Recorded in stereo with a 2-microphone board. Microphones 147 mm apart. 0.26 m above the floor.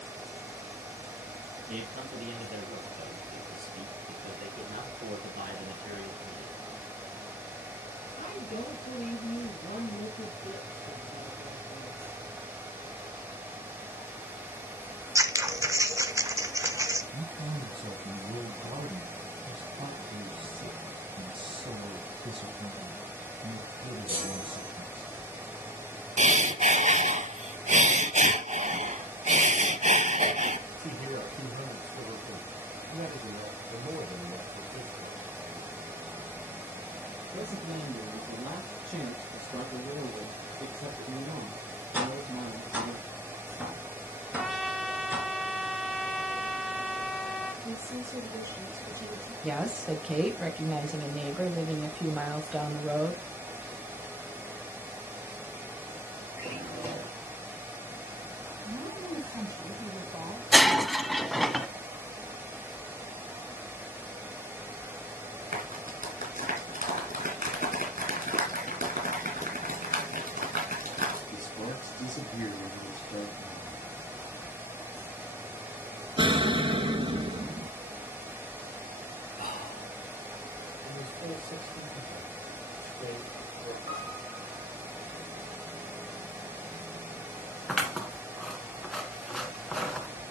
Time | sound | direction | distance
1.7 | a man speaking | 60° right (ahead or behind) | 5 m
8.2 | a woman speaking | 55° left (ahead or behind) | 4.5 m
15.2 | scissors | 20° right (ahead or behind) | 0.9 m
17.1 | a man speaking | 35° right (ahead or behind) | 1.8 m
24.1 | a chime | 35° right (ahead or behind) | 5.5 m
26.2 | breathing | 50° right (ahead or behind) | 0.8 m
30.8 | a man speaking | 55° right (ahead or behind) | 2 m
37.3 | a man speaking | 10° right (ahead or behind) | 4 m
42.0 | tapping | 10° right (ahead or behind) | 2.5 m
44.4 | a trumpet | centre (ahead or behind) | 1.0 m
47.6 | a woman speaking | 20° right (ahead or behind) | 1.3 m
49.4 | a woman speaking | 5° right (ahead or behind) | 1.0 m
56.4 | a drawer | 20° right (ahead or behind) | 5 m
58.6 | a woman speaking | 25° right (ahead or behind) | 1.9 m
60.5 | breaking glass | centre (ahead or behind) | 0.7 m
65.5 | a clap | 65° right (ahead or behind) | 3.5 m
71.3 | a man speaking | 55° left (ahead or behind) | 4.5 m
76.2 | an explosion | 35° right (ahead or behind) | 0.8 m
79.4 | whispering | 65° left (ahead or behind) | 2.5 m
80.8 | a man speaking | 30° right (ahead or behind) | 6.5 m
83.9 | a piano | 40° right (ahead or behind) | 3 m
87.7 | scissors | centre (ahead or behind) | 1.6 m